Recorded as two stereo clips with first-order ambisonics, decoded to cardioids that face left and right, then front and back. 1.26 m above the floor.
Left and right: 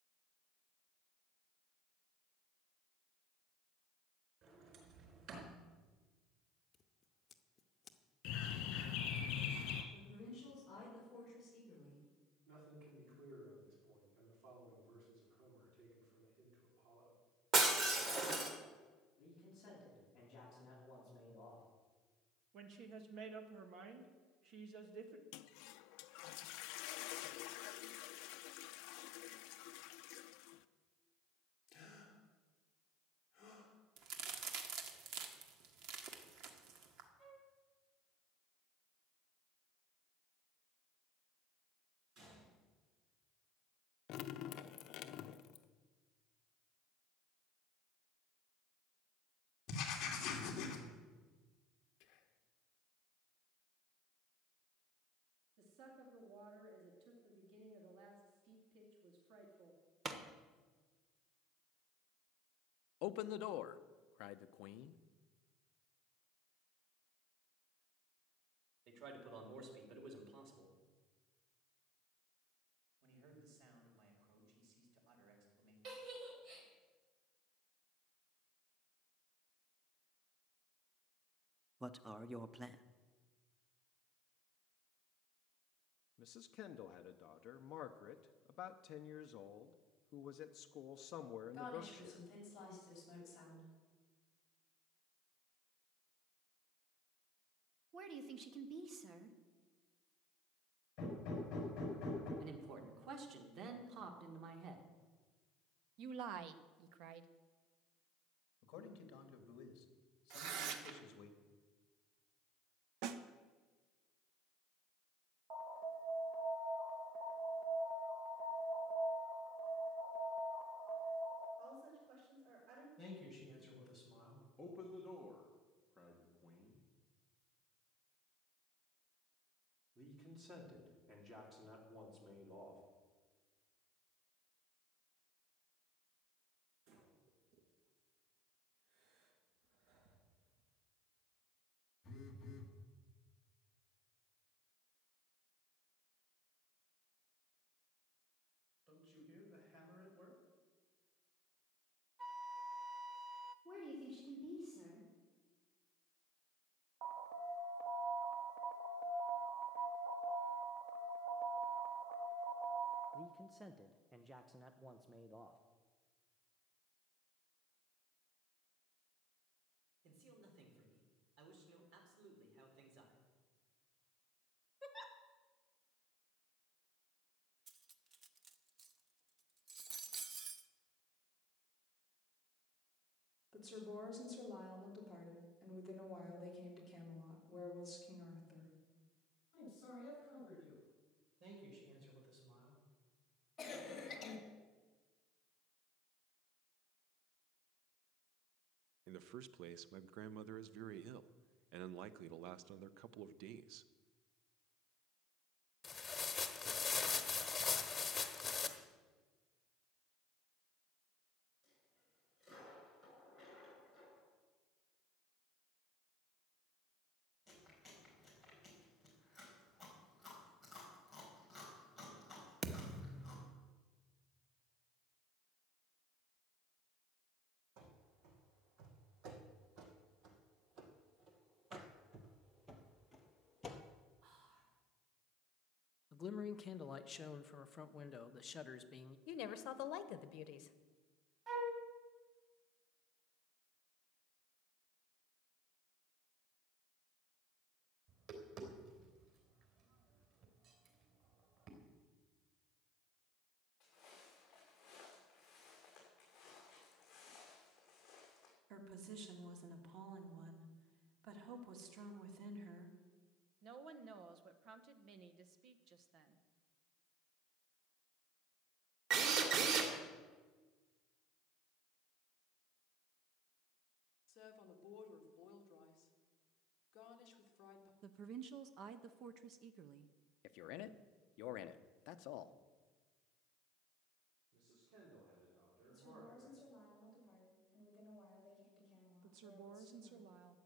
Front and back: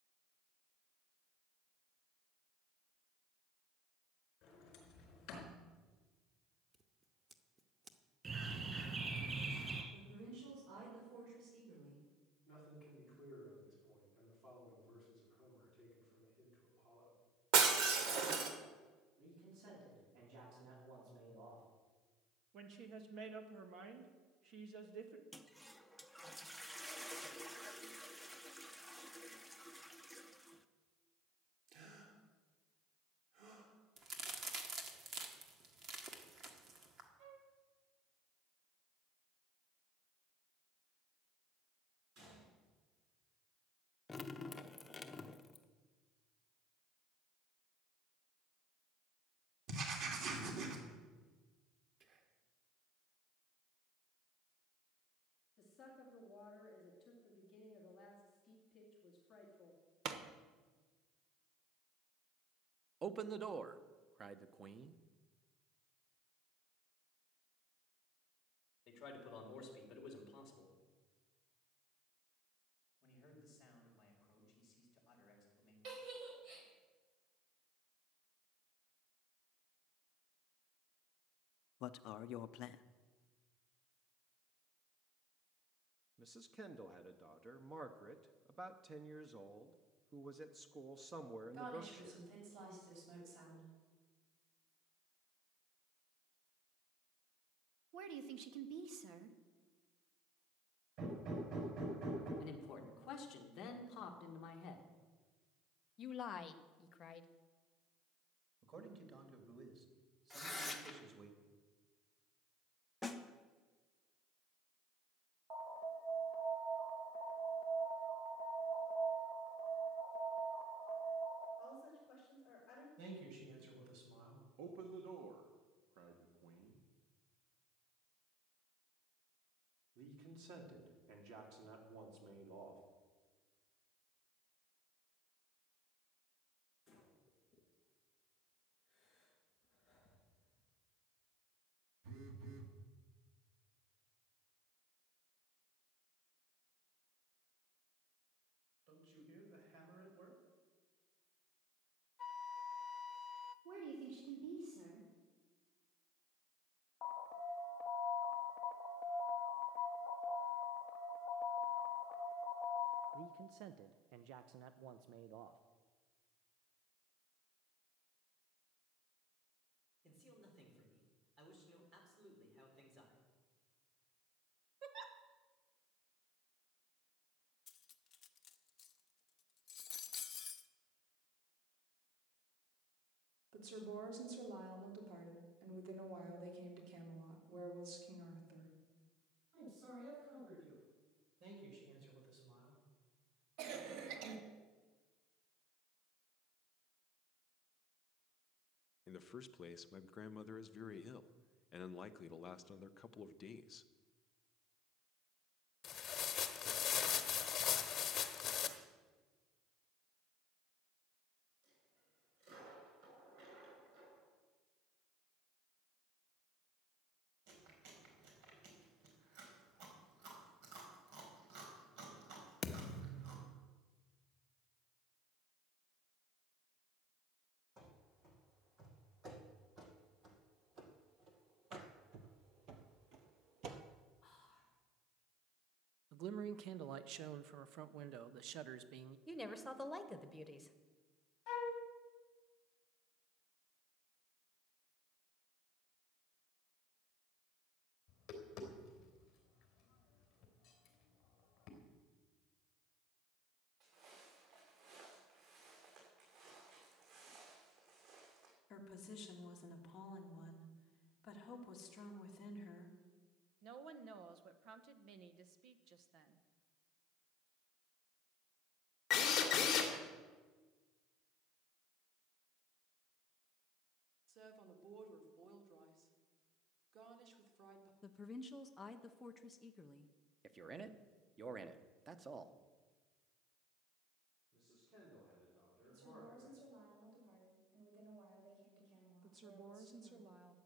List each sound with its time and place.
4.4 s a sliding door: 40° right, 4.5 m
6.7 s scissors: 130° left, 0.9 m
8.2 s a bird: 110° left, 3 m
9.9 s a woman speaking: 175° left, 6 m
12.4 s a man speaking: 110° right, 9 m
17.5 s breaking glass: 150° right, 2 m
19.2 s a man speaking: 160° left, 9 m
22.5 s a woman speaking: 135° right, 2 m
25.3 s a toilet flushing: 90° left, 0.6 m
31.7 s a gasp: 145° left, 4.5 m
34.0 s a crack: 120° right, 1.7 m
37.2 s a flute: 160° right, 2.0 m
42.1 s a gunshot: 135° right, 8 m
44.1 s dripping: 75° left, 0.7 m
49.7 s writing: 135° left, 2.5 m
52.0 s whispering: 120° left, 1.4 m
55.6 s a woman speaking: 65° right, 2.5 m
60.0 s a pop: 150° right, 1.2 m
63.0 s a man speaking: 110° left, 0.7 m
68.9 s a man speaking: 55° right, 3 m
73.0 s a man speaking: 70° right, 4.5 m
75.8 s a giggle: 135° right, 4.5 m
81.8 s a man speaking: 10° right, 0.6 m
86.2 s a man speaking: 110° left, 0.6 m
91.5 s a woman speaking: 150° left, 6.5 m
97.9 s a woman speaking: 145° right, 1.3 m
101.0 s hammering: 140° left, 7 m
102.4 s a man speaking: 45° right, 1.6 m
106.0 s a woman speaking: 60° right, 1.0 m
108.6 s a man speaking: 120° left, 2 m
110.3 s tearing paper: 90° right, 1.4 m
113.0 s a snare drum: 85° right, 0.9 m
115.5 s an alarm: 130° right, 2.5 m
121.6 s a woman speaking: 60° right, 4.5 m
123.0 s a man speaking: 170° right, 5.5 m
124.6 s a man speaking: 175° left, 1.6 m
129.9 s a man speaking: 160° right, 3.5 m
136.9 s breathing: 85° right, 4 m
142.0 s a phone buzzing: 160° left, 1.9 m
148.9 s a man speaking: 155° right, 5.5 m
152.2 s a flute: 35° right, 0.6 m
153.7 s a woman speaking: 175° right, 2.5 m
157.0 s an alarm: 65° right, 1.5 m
163.1 s a man speaking: 175° right, 0.6 m
170.0 s a man speaking: 115° right, 4 m
174.8 s a giggle: 175° right, 1.3 m
177.7 s cutlery clinking: 40° right, 0.7 m
183.5 s a woman speaking: 175° right, 3.5 m
189.5 s a man speaking: 130° left, 6.5 m
191.4 s a man speaking: 135° right, 6 m
193.6 s a cough: 155° left, 2 m
199.1 s a man speaking: 65° right, 0.6 m
205.8 s tearing paper: 25° left, 1.1 m
211.6 s a dropped coin: 165° right, 9 m
217.5 s chewing: 175° right, 4.5 m
222.6 s a thud: 50° right, 0.8 m
227.8 s running footsteps: 105° right, 3.5 m; by 233.9 s 160° left, 1.7 m
234.2 s whispering: 75° right, 4.5 m
236.1 s a man speaking: 155° left, 0.7 m
239.3 s a woman speaking: 85° left, 1.0 m
241.5 s a flute: 35° right, 2 m
248.1 s tapping: 50° right, 3 m
253.8 s footsteps: 150° left, 8 m; by 258.6 s 145° left, 5 m
258.7 s a woman speaking: 55° right, 2 m
263.6 s a woman speaking: 135° right, 1.1 m
269.1 s a drill: 55° right, 2.5 m
274.3 s a woman speaking: 135° left, 2 m
278.0 s a woman speaking: 75° right, 0.7 m
280.4 s a man speaking: 110° left, 0.8 m
284.5 s a man speaking: 110° right, 3.5 m
285.8 s a woman speaking: 175° right, 6.5 m
289.2 s a woman speaking: 110° right, 1.6 m